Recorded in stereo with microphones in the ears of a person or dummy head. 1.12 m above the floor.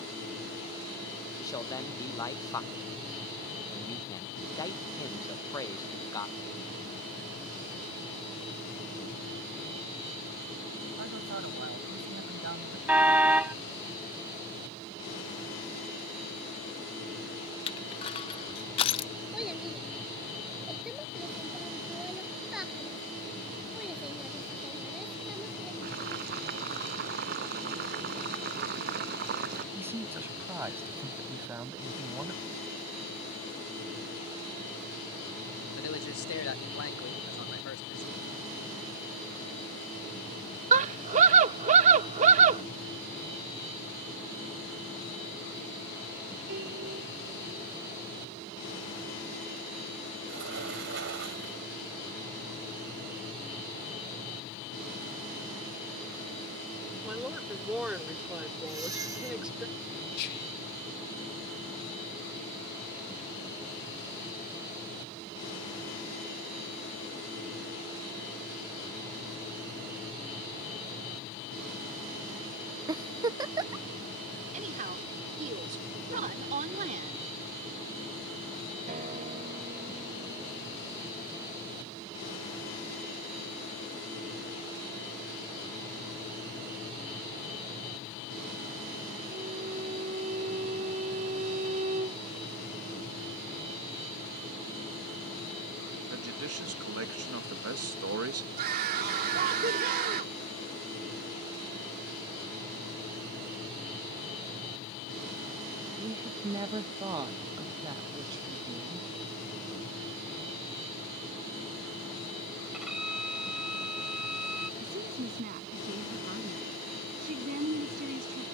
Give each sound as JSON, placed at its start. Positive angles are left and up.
{"t": 1.4, "sound": "a man speaking", "side_deg": 15}
{"t": 11.0, "sound": "a man speaking", "side_deg": -65}
{"t": 12.9, "sound": "a car horn", "side_deg": -10}
{"t": 17.7, "sound": "crushing", "side_deg": 25}
{"t": 19.3, "sound": "a child speaking", "side_deg": -5}
{"t": 25.8, "sound": "boiling", "side_deg": -55}
{"t": 29.8, "sound": "a man speaking", "side_deg": -10}
{"t": 35.8, "sound": "a man speaking", "side_deg": 60}
{"t": 40.7, "sound": "a scream", "side_deg": -45}
{"t": 46.5, "sound": "a piano", "side_deg": -65}
{"t": 50.3, "sound": "a sliding door", "side_deg": -60}
{"t": 57.0, "sound": "a woman speaking", "side_deg": -5}
{"t": 58.7, "sound": "a squeak", "side_deg": -20}
{"t": 60.1, "sound": "whispering", "side_deg": 55}
{"t": 72.9, "sound": "a giggle", "side_deg": -20}
{"t": 74.5, "sound": "a woman speaking", "side_deg": -45}
{"t": 78.9, "sound": "a guitar", "side_deg": -40}
{"t": 89.3, "sound": "a violin", "side_deg": -40}
{"t": 96.1, "sound": "a man speaking", "side_deg": -75}
{"t": 98.6, "sound": "a scream", "side_deg": -55}
{"t": 106.0, "sound": "a woman speaking", "side_deg": -25}
{"t": 112.7, "sound": "a violin", "side_deg": 0}
{"t": 114.8, "sound": "a woman speaking", "side_deg": -50}